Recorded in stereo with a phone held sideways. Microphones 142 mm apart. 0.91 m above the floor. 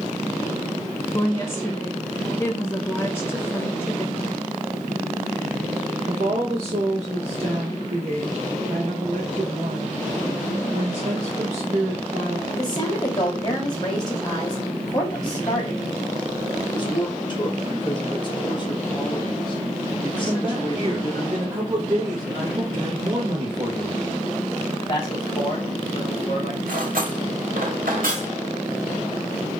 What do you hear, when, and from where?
1.1 s a woman speaking: 20° left (ahead or behind), 0.8 m
6.1 s a woman speaking: 50° right (ahead or behind), 1.9 m
12.5 s a woman speaking: 25° left (ahead or behind), 2 m
16.7 s a man speaking: 35° left (ahead or behind), 1.3 m
20.2 s a man speaking: 25° right (ahead or behind), 1.4 m
24.8 s a man speaking: 35° left (ahead or behind), 3 m
26.7 s cutlery clinking: 80° right, 1.4 m